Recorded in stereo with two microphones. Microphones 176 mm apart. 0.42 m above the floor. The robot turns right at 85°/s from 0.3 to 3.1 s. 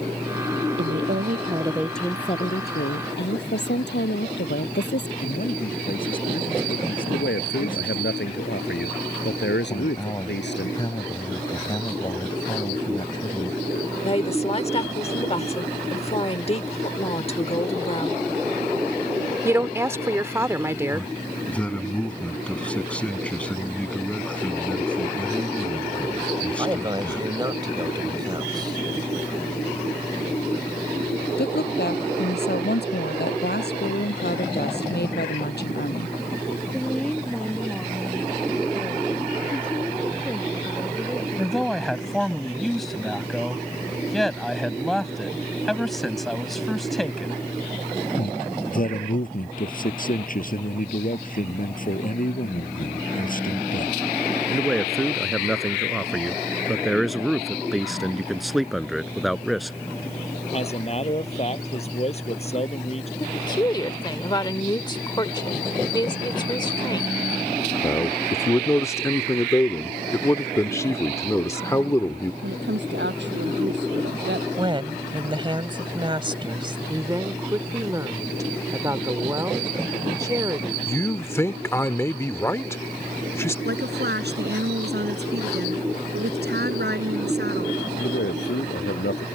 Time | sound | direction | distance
0.8 | a woman speaking | 95° right | ?
5.2 | a man speaking | 55° left (ahead or behind) | ?
7.1 | a man speaking | 80° left | ?
9.7 | a man speaking | 25° left (ahead or behind) | ?
14.0 | a woman speaking | 35° left (ahead or behind) | ?
19.4 | a woman speaking | 15° right (ahead or behind) | ?
20.9 | a man speaking | 5° left (ahead or behind) | ?
26.6 | a man speaking | 25° right (ahead or behind) | ?
31.4 | a woman speaking | 70° left (ahead or behind) | ?
36.7 | a woman speaking | 5° left (ahead or behind) | ?
41.4 | a man speaking | centre (ahead or behind) | ?
48.2 | a man speaking | 50° left (ahead or behind) | ?
54.5 | a man speaking | centre (ahead or behind) | ?
60.5 | a man speaking | 35° left (ahead or behind) | ?
63.2 | a woman speaking | 25° left (ahead or behind) | ?
67.8 | a man speaking | 15° left (ahead or behind) | ?
72.4 | a woman speaking | 80° right | ?
74.6 | a woman speaking | 30° right (ahead or behind) | ?
76.9 | a woman speaking | 20° right (ahead or behind) | ?
80.9 | a man speaking | 15° left (ahead or behind) | ?
83.7 | a woman speaking | 70° right (ahead or behind) | ?
88.0 | a man speaking | 75° left (ahead or behind) | ?